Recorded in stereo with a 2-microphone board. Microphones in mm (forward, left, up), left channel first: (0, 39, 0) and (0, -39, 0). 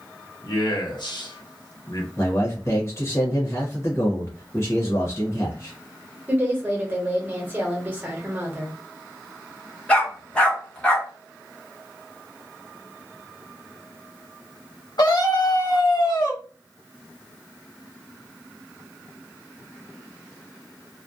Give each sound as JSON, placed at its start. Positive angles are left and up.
{"t": 0.4, "sound": "a man speaking", "side_deg": 55, "distance_m": 1.0}
{"t": 2.2, "sound": "a man speaking", "side_deg": 40, "distance_m": 0.9}
{"t": 6.3, "sound": "a woman speaking", "side_deg": -20, "distance_m": 1.0}
{"t": 9.9, "sound": "a dog barking", "side_deg": 15, "distance_m": 1.0}
{"t": 15.0, "sound": "a scream", "side_deg": 65, "distance_m": 0.7}